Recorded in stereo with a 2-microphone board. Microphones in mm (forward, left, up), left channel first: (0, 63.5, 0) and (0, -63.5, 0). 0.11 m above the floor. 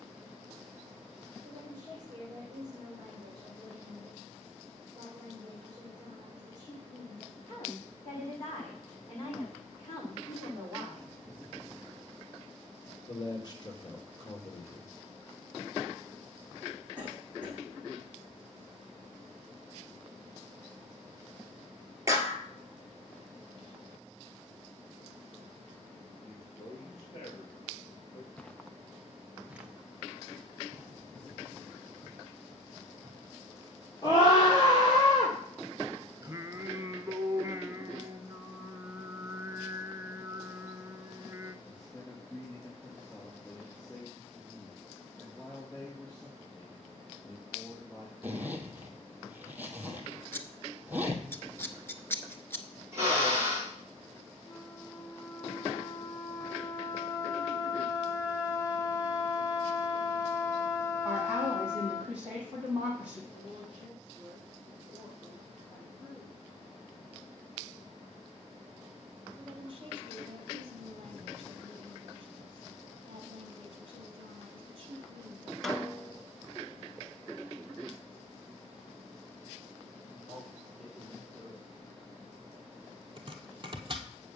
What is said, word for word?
So in Shakespeare, there is no language of living English. God language to the gods, the chief being. Come, then it is I, and I have come even though why. The lad struck out confidently. For democracy, the Lord Chancellor and Oracle have approved. So that in Shakespeare there is no language of living emotions. That language which in the drama is the chief theme. Halt, get in, sir.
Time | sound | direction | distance
1.4 | a woman speaking | 30° right (ahead or behind) | 4.5 m
7.5 | a woman speaking | 25° left (ahead or behind) | 7 m
13.1 | a man speaking | 35° left (ahead or behind) | 2.5 m
17.0 | a cough | 15° right (ahead or behind) | 4.5 m
22.1 | a clap | 25° right (ahead or behind) | 1.6 m
26.2 | a man speaking | 30° left (ahead or behind) | 6.5 m
28.4 | footsteps | 10° left (ahead or behind) | 0.8 m
34.0 | a scream | 35° left (ahead or behind) | 3 m
36.2 | singing | 25° right (ahead or behind) | 0.7 m
41.6 | a man speaking | 15° left (ahead or behind) | 3 m
48.2 | a zipper | 15° right (ahead or behind) | 1.3 m
50.3 | scissors | 20° left (ahead or behind) | 0.9 m
52.9 | a drill | 20° right (ahead or behind) | 5 m
54.5 | a flute | 25° left (ahead or behind) | 1.0 m
61.0 | a woman speaking | 10° right (ahead or behind) | 4.5 m
63.3 | a woman speaking | 5° right (ahead or behind) | 5 m
69.4 | a woman speaking | 45° right (ahead or behind) | 3 m
75.6 | a snare drum | centre (ahead or behind) | 0.8 m
80.1 | a man speaking | 5° right (ahead or behind) | 3 m
83.2 | chopping | 45° right (ahead or behind) | 1.1 m